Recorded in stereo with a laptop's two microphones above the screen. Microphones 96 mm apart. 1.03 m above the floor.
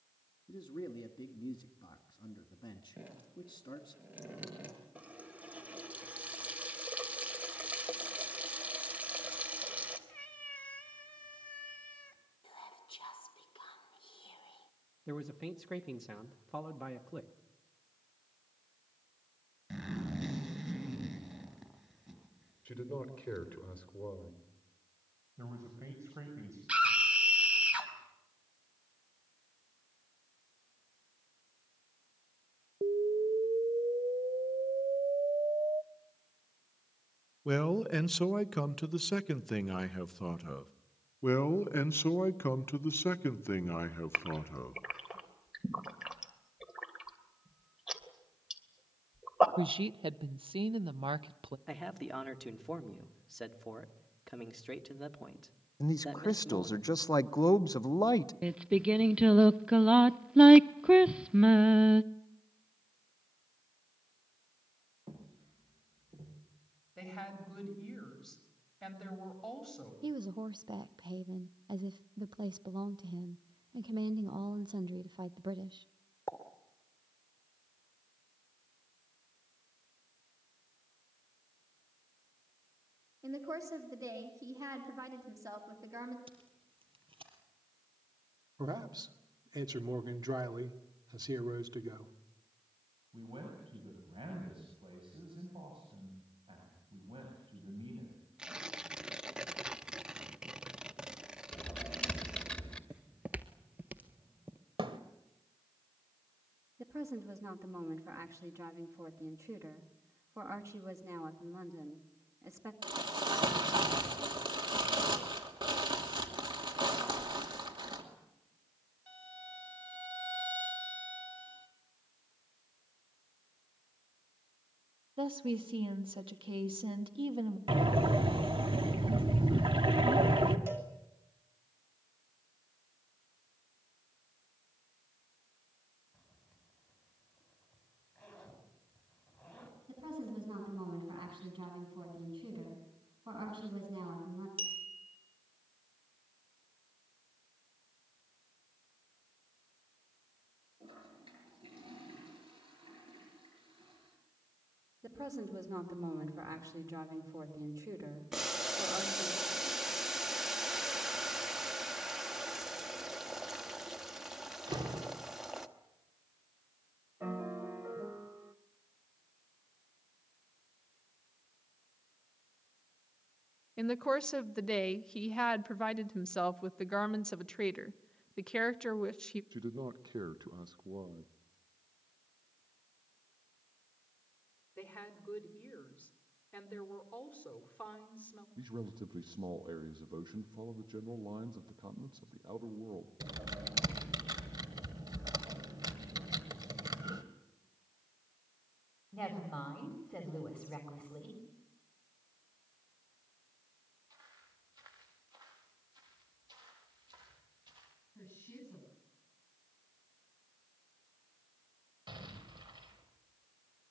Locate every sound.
0.5 s a man speaking: 45° left (ahead or behind), 1.9 m
3.0 s dripping: 15° right (ahead or behind), 7.5 m
5.0 s a running tap: 15° right (ahead or behind), 3 m
10.1 s a cat meowing: 15° left (ahead or behind), 3 m
12.4 s whispering: 65° left (ahead or behind), 0.5 m
15.1 s a man speaking: centre (ahead or behind), 0.9 m
19.7 s a zipper: 5° right (ahead or behind), 3 m
22.6 s a man speaking: 15° left (ahead or behind), 4 m
25.4 s a man speaking: 30° right (ahead or behind), 5 m
26.7 s a scream: 10° right (ahead or behind), 5.5 m
32.8 s an explosion: 75° right (ahead or behind), 0.5 m
37.5 s a man speaking: 5° left (ahead or behind), 0.5 m
41.2 s a man speaking: 25° left (ahead or behind), 0.8 m
44.1 s a gasp: 5° right (ahead or behind), 2.5 m
49.6 s a woman speaking: 70° right (ahead or behind), 0.6 m
51.7 s a man speaking: 5° left (ahead or behind), 1.9 m
55.8 s a man speaking: 40° left (ahead or behind), 0.6 m
58.4 s singing: 10° right (ahead or behind), 0.5 m
65.1 s footsteps: 75° right (ahead or behind), 8 m; by 66.3 s 80° right, 7 m
67.0 s a woman speaking: 5° left (ahead or behind), 6.5 m
70.0 s a woman speaking: 55° right (ahead or behind), 0.6 m
76.3 s a pop: 30° left (ahead or behind), 2.5 m
83.2 s a woman speaking: 40° right (ahead or behind), 2.5 m
86.3 s tape being pulled: 70° right (ahead or behind), 4 m
88.6 s a man speaking: 45° right (ahead or behind), 2 m
93.1 s a man speaking: 75° right (ahead or behind), 6.5 m
98.4 s tearing paper: 10° right (ahead or behind), 1.1 m
101.5 s typing on a keyboard: 10° left (ahead or behind), 2.5 m
102.9 s footsteps: 10° right (ahead or behind), 1.1 m; by 104.6 s 20° right (ahead or behind), 1.8 m
104.8 s a thud: 70° right (ahead or behind), 1.6 m
106.8 s a woman speaking: 35° right (ahead or behind), 2 m
112.8 s crumpling: 55° right (ahead or behind), 2.5 m
119.1 s a violin: 15° left (ahead or behind), 2 m
125.2 s a woman speaking: 70° right (ahead or behind), 2 m
127.7 s breathing: 65° right (ahead or behind), 1.8 m
130.7 s a cowbell: 30° right (ahead or behind), 3 m
136.1 s a zipper: 15° left (ahead or behind), 9 m
139.9 s a woman speaking: 60° right (ahead or behind), 9 m
144.6 s a clink: 70° right (ahead or behind), 2 m
150.8 s a toilet flushing: 80° right, 8.5 m
155.0 s a woman speaking: 40° right (ahead or behind), 2.5 m
158.3 s boiling: 5° right (ahead or behind), 1.0 m
164.7 s a door slam: 60° right (ahead or behind), 2.5 m
167.2 s a piano: 30° right (ahead or behind), 1.0 m
173.8 s a woman speaking: 10° left (ahead or behind), 0.7 m
179.5 s a man speaking: 50° right (ahead or behind), 0.8 m
184.8 s a woman speaking: 20° left (ahead or behind), 3.5 m
188.6 s a man speaking: 55° right (ahead or behind), 1.3 m
193.2 s typing on a keyboard: 45° right (ahead or behind), 2 m
199.1 s a woman speaking: 15° left (ahead or behind), 5 m
204.1 s footsteps: 45° right (ahead or behind), 5.5 m; by 207.9 s 55° right (ahead or behind), 8 m
208.2 s a woman speaking: 20° left (ahead or behind), 9 m
212.1 s an explosion: 55° right (ahead or behind), 4.5 m